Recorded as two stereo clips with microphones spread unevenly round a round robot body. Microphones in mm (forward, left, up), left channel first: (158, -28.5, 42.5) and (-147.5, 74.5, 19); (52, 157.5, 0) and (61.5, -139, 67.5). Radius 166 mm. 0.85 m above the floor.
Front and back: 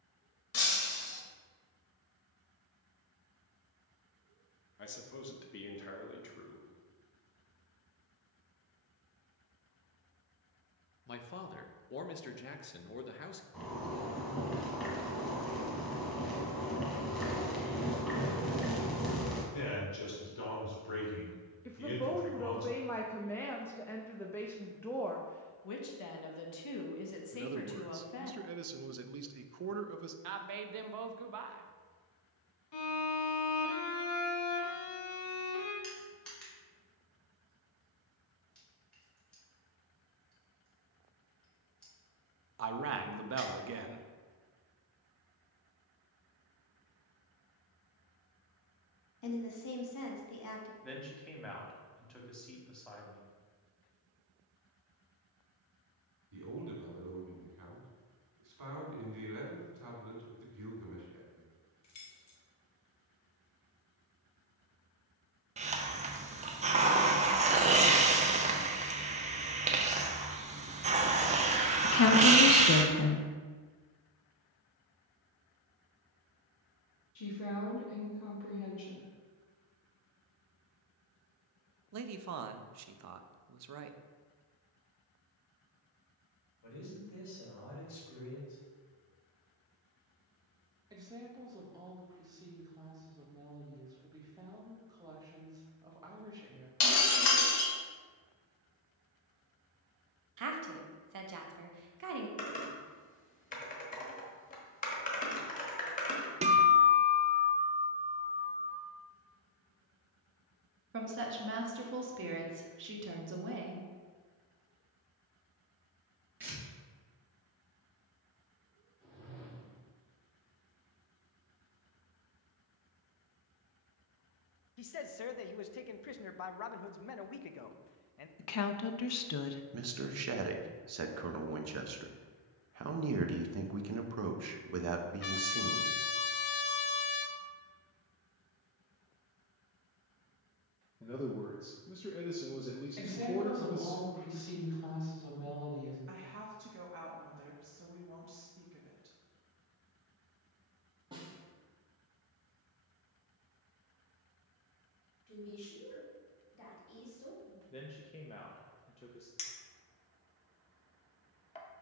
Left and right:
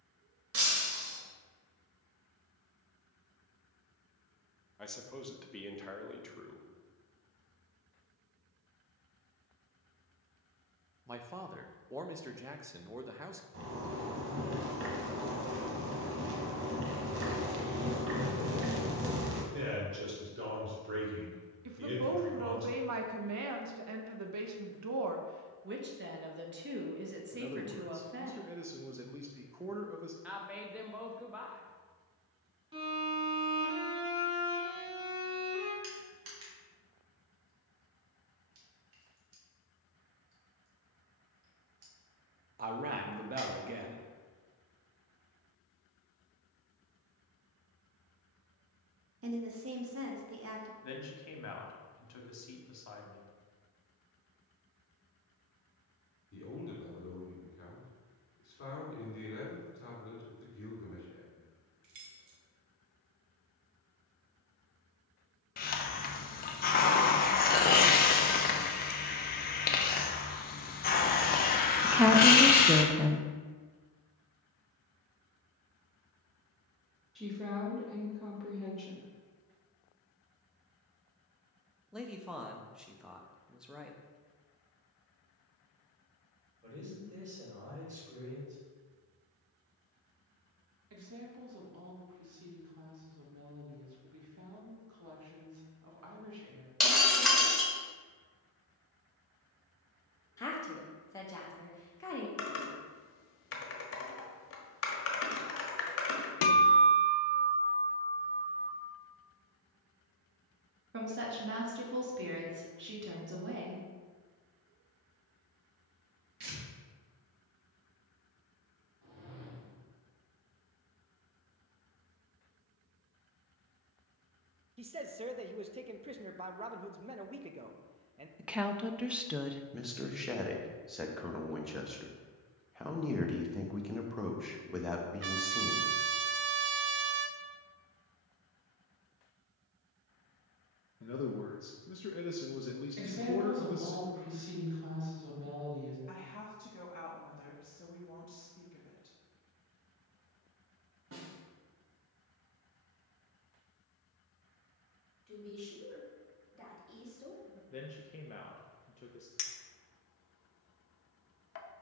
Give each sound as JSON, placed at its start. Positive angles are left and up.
{"t": 0.5, "sound": "breaking glass", "azimuth_deg": -50, "distance_m": 1.7}
{"t": 4.8, "sound": "a man speaking", "azimuth_deg": 20, "distance_m": 0.9}
{"t": 11.1, "sound": "a man speaking", "azimuth_deg": 5, "distance_m": 0.6}
{"t": 13.5, "sound": "a zipper", "azimuth_deg": -105, "distance_m": 1.0}
{"t": 19.5, "sound": "a man speaking", "azimuth_deg": -40, "distance_m": 2.5}
{"t": 21.6, "sound": "a woman speaking", "azimuth_deg": -105, "distance_m": 0.6}
{"t": 25.6, "sound": "a woman speaking", "azimuth_deg": -30, "distance_m": 0.9}
{"t": 27.3, "sound": "a man speaking", "azimuth_deg": 180, "distance_m": 0.5}
{"t": 30.2, "sound": "a woman speaking", "azimuth_deg": 180, "distance_m": 0.7}
{"t": 32.7, "sound": "a violin", "azimuth_deg": -25, "distance_m": 1.5}
{"t": 35.8, "sound": "crushing", "azimuth_deg": -110, "distance_m": 1.8}
{"t": 42.6, "sound": "a man speaking", "azimuth_deg": -155, "distance_m": 0.6}
{"t": 49.2, "sound": "a woman speaking", "azimuth_deg": -45, "distance_m": 1.2}
{"t": 50.8, "sound": "a man speaking", "azimuth_deg": 70, "distance_m": 1.5}
{"t": 56.3, "sound": "a man speaking", "azimuth_deg": 145, "distance_m": 2.0}
{"t": 61.8, "sound": "keys jangling", "azimuth_deg": -65, "distance_m": 1.2}
{"t": 65.6, "sound": "a hiss", "azimuth_deg": 105, "distance_m": 0.7}
{"t": 71.8, "sound": "a woman speaking", "azimuth_deg": 10, "distance_m": 0.5}
{"t": 77.2, "sound": "a woman speaking", "azimuth_deg": 5, "distance_m": 1.2}
{"t": 81.9, "sound": "a man speaking", "azimuth_deg": 175, "distance_m": 0.5}
{"t": 86.6, "sound": "a man speaking", "azimuth_deg": -20, "distance_m": 2.5}
{"t": 90.9, "sound": "a woman speaking", "azimuth_deg": -130, "distance_m": 1.3}
{"t": 96.8, "sound": "breaking glass", "azimuth_deg": 0, "distance_m": 1.7}
{"t": 100.4, "sound": "a woman speaking", "azimuth_deg": 165, "distance_m": 1.1}
{"t": 102.4, "sound": "typing on a keyboard", "azimuth_deg": 45, "distance_m": 1.3}
{"t": 106.4, "sound": "a guitar", "azimuth_deg": 90, "distance_m": 0.7}
{"t": 110.9, "sound": "a woman speaking", "azimuth_deg": -145, "distance_m": 1.2}
{"t": 116.4, "sound": "tearing paper", "azimuth_deg": -115, "distance_m": 2.0}
{"t": 119.0, "sound": "a whoosh", "azimuth_deg": -110, "distance_m": 2.0}
{"t": 124.8, "sound": "a man speaking", "azimuth_deg": -10, "distance_m": 0.6}
{"t": 128.4, "sound": "a woman speaking", "azimuth_deg": 10, "distance_m": 0.6}
{"t": 129.7, "sound": "a man speaking", "azimuth_deg": 175, "distance_m": 0.7}
{"t": 135.2, "sound": "a trumpet", "azimuth_deg": -50, "distance_m": 0.6}
{"t": 141.0, "sound": "a man speaking", "azimuth_deg": 65, "distance_m": 0.7}
{"t": 143.0, "sound": "a woman speaking", "azimuth_deg": -35, "distance_m": 3.0}
{"t": 146.1, "sound": "a woman speaking", "azimuth_deg": 130, "distance_m": 1.2}
{"t": 151.1, "sound": "a snare drum", "azimuth_deg": -135, "distance_m": 1.2}
{"t": 155.3, "sound": "a woman speaking", "azimuth_deg": 5, "distance_m": 3.0}
{"t": 157.7, "sound": "a man speaking", "azimuth_deg": 50, "distance_m": 0.8}
{"t": 159.4, "sound": "a clink", "azimuth_deg": 50, "distance_m": 0.9}